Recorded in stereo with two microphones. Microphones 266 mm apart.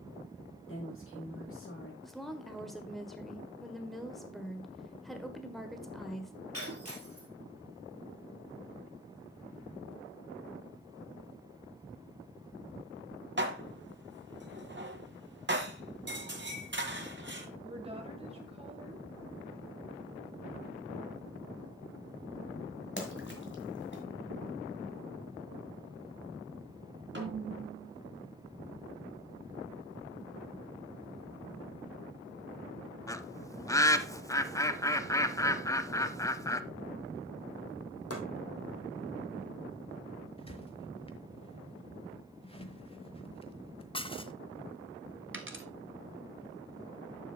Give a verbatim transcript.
Then was came my sorrow. Those long hours of misery, when the mills burned, had opened Margaret's eyes. Your daughter, did you call her?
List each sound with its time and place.
0.7 s a woman speaking: 45° left (ahead or behind), 4.5 m; by 1.9 s 50° left (ahead or behind), 4 m
2.0 s a woman speaking: centre (ahead or behind), 1.3 m
6.5 s breaking glass: 60° right (ahead or behind), 2.5 m
13.4 s dishes clattering: 45° right (ahead or behind), 1.6 m
17.6 s a woman speaking: 20° right (ahead or behind), 1.6 m
23.0 s a splash: 45° left (ahead or behind), 2 m
27.1 s a snare drum: 45° right (ahead or behind), 3.5 m
33.1 s a bird: 10° left (ahead or behind), 0.6 m
38.1 s chopping: 65° left (ahead or behind), 3 m
40.4 s a squeak: 20° left (ahead or behind), 1.1 m
43.9 s dishes clattering: 20° left (ahead or behind), 0.5 m
45.3 s a dropped coin: 50° right (ahead or behind), 1.0 m